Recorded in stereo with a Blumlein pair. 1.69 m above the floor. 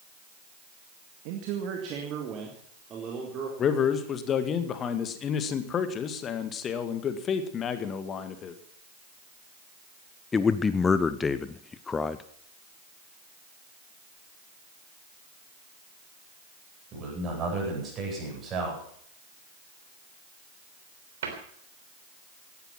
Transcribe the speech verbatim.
Into her chamber went a little girl. Rivers was dug in behind this innocent purchase and sale in good faith Maginot line of his. It would be murder, David, he cried. It was none other than Stacy himself.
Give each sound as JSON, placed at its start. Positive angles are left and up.
{"t": 1.2, "sound": "a man speaking", "azimuth_deg": -45, "distance_m": 2.0}
{"t": 3.6, "sound": "a man speaking", "azimuth_deg": 25, "distance_m": 2.0}
{"t": 10.3, "sound": "a man speaking", "azimuth_deg": 15, "distance_m": 0.8}
{"t": 16.9, "sound": "a man speaking", "azimuth_deg": -25, "distance_m": 9.5}
{"t": 21.2, "sound": "a cupboard door", "azimuth_deg": -60, "distance_m": 3.0}